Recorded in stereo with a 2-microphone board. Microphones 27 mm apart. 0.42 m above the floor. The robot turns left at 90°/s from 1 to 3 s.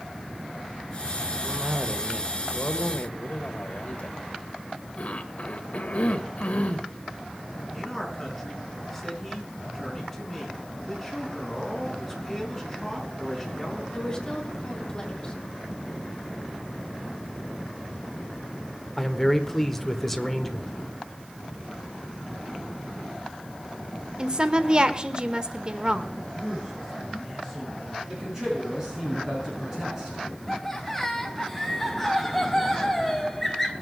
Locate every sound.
1.4 s a cough: 120° right, 1.4 m; by 6.9 s 100° left, 1.4 m
7.7 s a man speaking: centre (ahead or behind), 4.5 m
13.9 s a woman speaking: 25° left (ahead or behind), 3 m
19.0 s a man speaking: 10° left (ahead or behind), 1.2 m
24.2 s a woman speaking: 30° right (ahead or behind), 0.9 m
26.3 s a man speaking: 10° right (ahead or behind), 8.5 m
28.1 s a man speaking: 25° right (ahead or behind), 5.5 m
30.5 s laughter: 5° left (ahead or behind), 2.5 m